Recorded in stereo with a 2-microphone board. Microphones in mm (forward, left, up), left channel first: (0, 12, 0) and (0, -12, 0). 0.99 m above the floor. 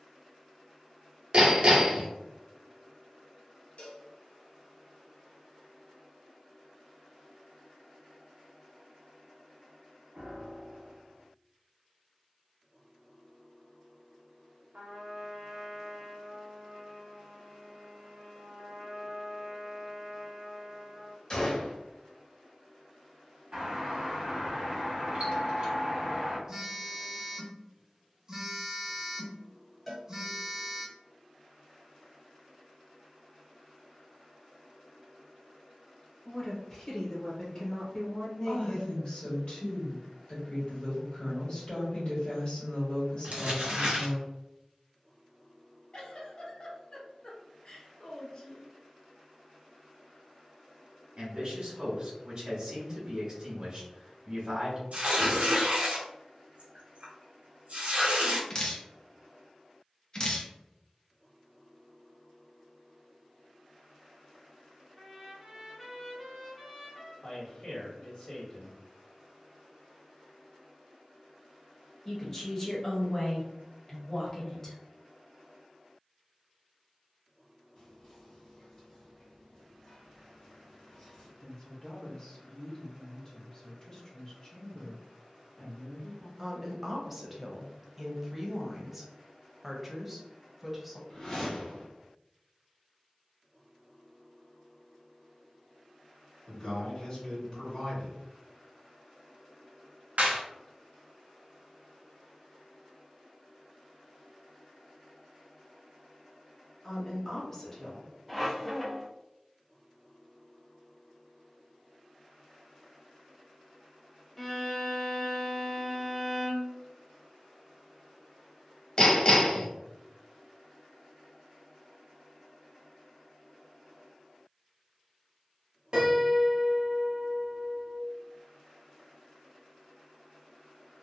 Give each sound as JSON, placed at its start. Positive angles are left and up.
{"t": 1.3, "sound": "hammering", "side_deg": -55, "distance_m": 0.9}
{"t": 3.8, "sound": "a cowbell", "side_deg": 80, "distance_m": 0.7}
{"t": 10.2, "sound": "a piano", "side_deg": -55, "distance_m": 1.2}
{"t": 14.7, "sound": "a trumpet", "side_deg": -60, "distance_m": 0.8}
{"t": 21.3, "sound": "a gunshot", "side_deg": 35, "distance_m": 1.6}
{"t": 23.5, "sound": "a doorbell", "side_deg": -50, "distance_m": 1.5}
{"t": 26.5, "sound": "a phone buzzing", "side_deg": -20, "distance_m": 0.7}
{"t": 29.9, "sound": "a cowbell", "side_deg": 0, "distance_m": 1.3}
{"t": 36.2, "sound": "a woman speaking", "side_deg": 25, "distance_m": 0.7}
{"t": 38.5, "sound": "a woman speaking", "side_deg": 40, "distance_m": 1.5}
{"t": 43.2, "sound": "crumpling", "side_deg": -65, "distance_m": 1.3}
{"t": 45.9, "sound": "a giggle", "side_deg": 35, "distance_m": 0.8}
{"t": 51.2, "sound": "a man speaking", "side_deg": -35, "distance_m": 1.2}
{"t": 54.9, "sound": "tearing paper", "side_deg": -75, "distance_m": 0.9}
{"t": 58.5, "sound": "dripping", "side_deg": 35, "distance_m": 0.6}
{"t": 65.0, "sound": "a trumpet", "side_deg": 5, "distance_m": 1.1}
{"t": 67.2, "sound": "a man speaking", "side_deg": 35, "distance_m": 1.5}
{"t": 72.0, "sound": "a woman speaking", "side_deg": 15, "distance_m": 1.2}
{"t": 77.8, "sound": "whispering", "side_deg": 35, "distance_m": 1.6}
{"t": 81.4, "sound": "a woman speaking", "side_deg": 30, "distance_m": 0.9}
{"t": 86.4, "sound": "a woman speaking", "side_deg": -10, "distance_m": 0.7}
{"t": 91.1, "sound": "a whoosh", "side_deg": 30, "distance_m": 1.1}
{"t": 96.5, "sound": "a man speaking", "side_deg": 40, "distance_m": 1.5}
{"t": 100.2, "sound": "a clap", "side_deg": -80, "distance_m": 0.6}
{"t": 106.8, "sound": "a woman speaking", "side_deg": 25, "distance_m": 1.1}
{"t": 108.3, "sound": "a squeak", "side_deg": 10, "distance_m": 0.6}
{"t": 114.4, "sound": "a violin", "side_deg": 5, "distance_m": 0.5}
{"t": 119.0, "sound": "hammering", "side_deg": 30, "distance_m": 0.7}
{"t": 125.9, "sound": "a piano", "side_deg": -45, "distance_m": 1.0}